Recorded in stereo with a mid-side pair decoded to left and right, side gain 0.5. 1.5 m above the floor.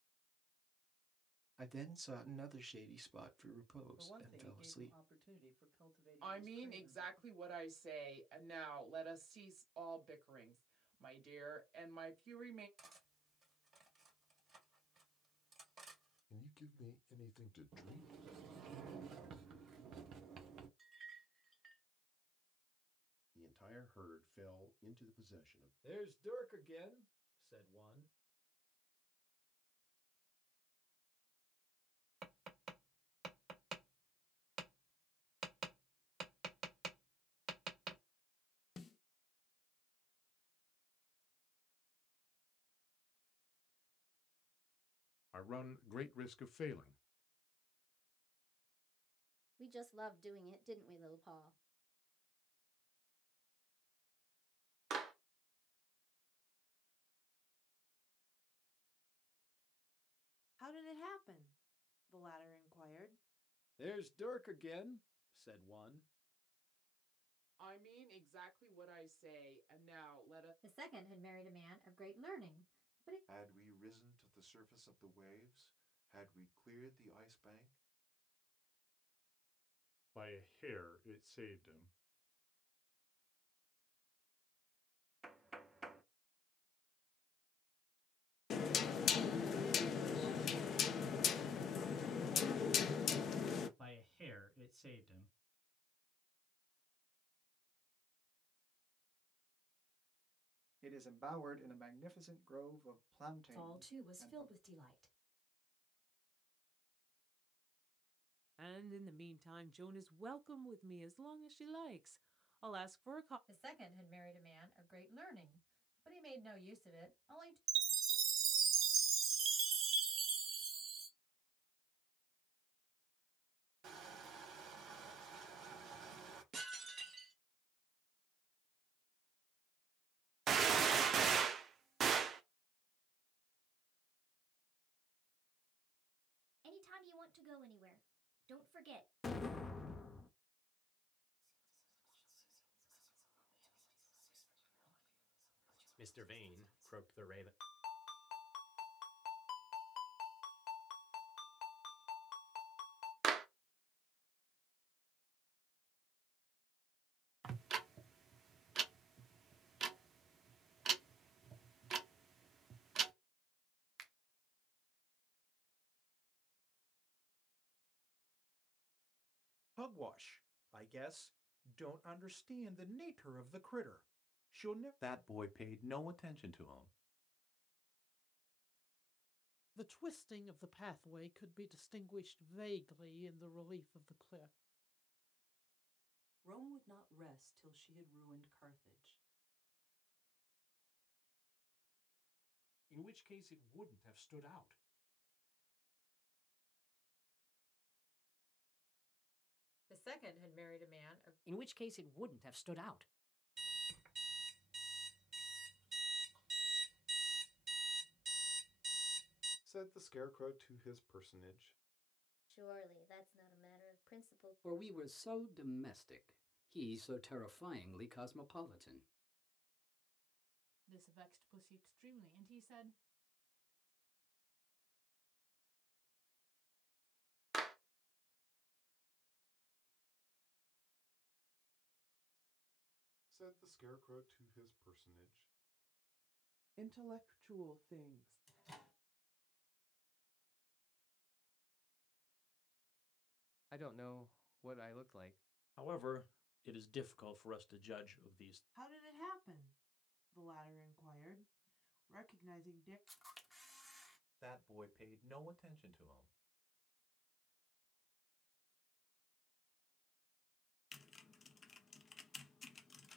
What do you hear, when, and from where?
1.6 s a man speaking: 15° right, 1.3 m
4.0 s a man speaking: 45° right, 1.5 m
6.2 s a woman speaking: 55° right, 1.8 m
12.8 s cutlery clinking: 40° right, 1.9 m
16.3 s a man speaking: 40° left, 1.0 m
17.7 s a sliding door: 60° right, 0.8 m
20.8 s a clink: 20° right, 2 m
23.4 s a man speaking: straight ahead, 1.0 m
25.8 s a man speaking: straight ahead, 1.3 m
32.2 s tapping: 45° right, 1.8 m
38.8 s a snare drum: 40° left, 0.6 m
45.3 s a man speaking: 55° left, 0.6 m
49.6 s a woman speaking: 20° right, 1.0 m
54.9 s a clap: 55° right, 1.1 m
60.6 s a woman speaking: 30° left, 0.9 m
63.8 s a man speaking: 20° left, 0.8 m
67.6 s a woman speaking: 60° right, 0.9 m
70.6 s a woman speaking: 35° right, 1.2 m
73.3 s a man speaking: 25° right, 1.4 m
80.2 s a man speaking: 10° left, 1.0 m
85.2 s knocking: 20° right, 0.7 m
88.5 s knocking: 55° left, 0.6 m
93.8 s a man speaking: 20° right, 2 m
100.8 s a man speaking: 35° right, 1.4 m
103.5 s a woman speaking: 30° right, 2 m
108.6 s a woman speaking: 30° right, 0.6 m
113.5 s a woman speaking: 25° right, 2 m
117.7 s a chime: 65° right, 0.9 m
123.8 s crushing: 65° right, 1.3 m
126.5 s dishes clattering: 45° right, 1.4 m
130.5 s a gunshot: 50° right, 0.6 m
136.6 s a woman speaking: 70° right, 1.5 m
139.2 s an explosion: 30° left, 0.7 m
141.4 s whispering: 20° right, 2 m
146.0 s a man speaking: 20° left, 1.1 m
147.6 s a ringtone: 70° left, 1.3 m
153.2 s a clap: 50° right, 0.6 m
157.4 s ticking: 45° right, 0.7 m
164.0 s a finger snap: 55° right, 0.8 m
169.8 s a man speaking: 10° right, 1.0 m
175.0 s a man speaking: 25° left, 0.9 m
179.8 s a man speaking: 25° left, 0.5 m
186.4 s a woman speaking: 35° right, 1.7 m
192.9 s a man speaking: 50° left, 1.2 m
199.9 s a woman speaking: 20° left, 1.2 m
201.5 s a man speaking: 5° left, 0.7 m
203.6 s an alarm clock: 45° right, 1.8 m
209.7 s a man speaking: 40° left, 1.0 m
212.5 s a woman speaking: 70° left, 0.9 m
214.6 s a man speaking: 10° left, 1.0 m
220.9 s a woman speaking: 65° right, 1.4 m
227.5 s a clap: 30° right, 0.8 m
233.3 s a man speaking: 25° right, 1.9 m
236.8 s a woman speaking: 35° right, 0.8 m
238.5 s a microwave: 5° left, 1.4 m
243.7 s a man speaking: 10° left, 0.5 m
245.8 s a man speaking: 55° left, 0.6 m
248.8 s a woman speaking: straight ahead, 1.5 m
253.1 s a camera shutter: straight ahead, 1.1 m
254.4 s a man speaking: 15° right, 1.6 m
260.9 s typing on a keyboard: 35° left, 0.6 m